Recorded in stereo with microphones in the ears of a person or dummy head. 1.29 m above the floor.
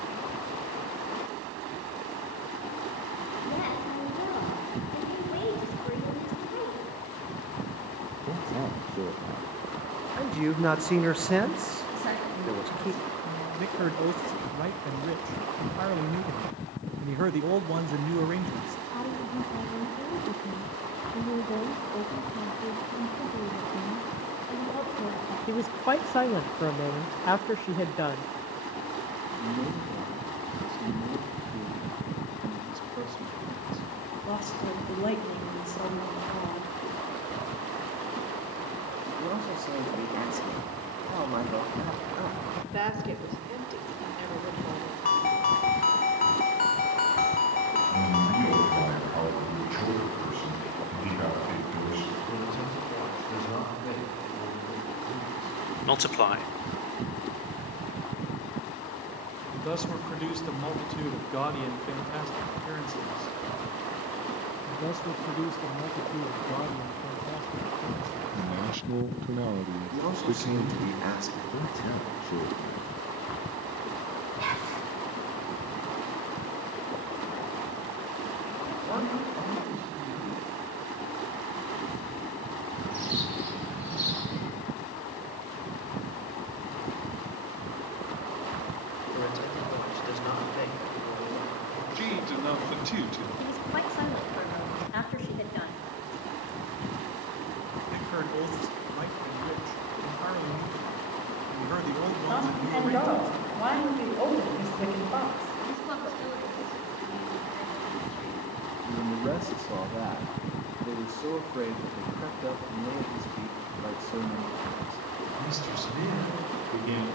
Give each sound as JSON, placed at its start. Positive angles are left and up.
{"t": 3.4, "sound": "a woman speaking", "side_deg": 40, "distance_m": 4.0}
{"t": 8.1, "sound": "a man speaking", "side_deg": -15, "distance_m": 1.4}
{"t": 10.2, "sound": "a man speaking", "side_deg": -5, "distance_m": 1.1}
{"t": 11.9, "sound": "a woman speaking", "side_deg": -85, "distance_m": 9.5}
{"t": 13.6, "sound": "a man speaking", "side_deg": -60, "distance_m": 0.6}
{"t": 18.9, "sound": "a woman speaking", "side_deg": 25, "distance_m": 1.5}
{"t": 25.5, "sound": "a woman speaking", "side_deg": 15, "distance_m": 0.6}
{"t": 29.4, "sound": "a man speaking", "side_deg": -25, "distance_m": 2.5}
{"t": 34.3, "sound": "a woman speaking", "side_deg": 30, "distance_m": 3.0}
{"t": 39.2, "sound": "a man speaking", "side_deg": -35, "distance_m": 1.9}
{"t": 42.6, "sound": "a woman speaking", "side_deg": -30, "distance_m": 3.5}
{"t": 45.0, "sound": "a ringtone", "side_deg": 35, "distance_m": 0.6}
{"t": 47.9, "sound": "a man speaking", "side_deg": -40, "distance_m": 9.0}
{"t": 52.3, "sound": "a man speaking", "side_deg": 30, "distance_m": 6.5}
{"t": 55.8, "sound": "a man speaking", "side_deg": 50, "distance_m": 0.7}
{"t": 59.5, "sound": "a man speaking", "side_deg": 5, "distance_m": 2.0}
{"t": 64.7, "sound": "a man speaking", "side_deg": 20, "distance_m": 0.9}
{"t": 68.3, "sound": "a man speaking", "side_deg": -45, "distance_m": 0.9}
{"t": 69.9, "sound": "a man speaking", "side_deg": -80, "distance_m": 2.5}
{"t": 71.4, "sound": "a man speaking", "side_deg": 60, "distance_m": 1.4}
{"t": 74.4, "sound": "whispering", "side_deg": -70, "distance_m": 5.5}
{"t": 78.6, "sound": "a man speaking", "side_deg": -15, "distance_m": 8.0}
{"t": 82.9, "sound": "a bird", "side_deg": -5, "distance_m": 10.0}
{"t": 89.1, "sound": "a man speaking", "side_deg": 55, "distance_m": 5.0}
{"t": 91.9, "sound": "a man speaking", "side_deg": -50, "distance_m": 3.0}
{"t": 93.4, "sound": "a woman speaking", "side_deg": 55, "distance_m": 3.5}
{"t": 97.9, "sound": "a man speaking", "side_deg": -70, "distance_m": 2.0}
{"t": 102.3, "sound": "a woman speaking", "side_deg": 0, "distance_m": 8.0}
{"t": 105.7, "sound": "a woman speaking", "side_deg": 5, "distance_m": 9.0}
{"t": 108.9, "sound": "a man speaking", "side_deg": -15, "distance_m": 2.5}
{"t": 115.4, "sound": "a man speaking", "side_deg": -75, "distance_m": 4.0}